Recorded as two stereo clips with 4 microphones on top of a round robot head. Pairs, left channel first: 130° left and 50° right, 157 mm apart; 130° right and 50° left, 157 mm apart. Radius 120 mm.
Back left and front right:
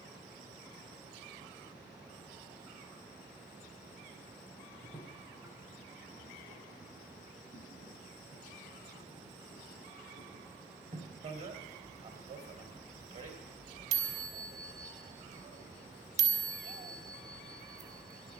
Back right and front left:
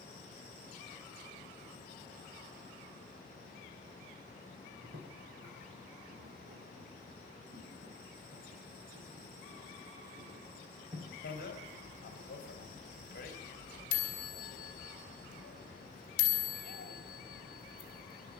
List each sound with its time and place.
4.8 s footsteps: 30° left, 4.5 m; by 11.1 s 5° right, 5.5 m
11.2 s a bicycle bell: 95° right, 3 m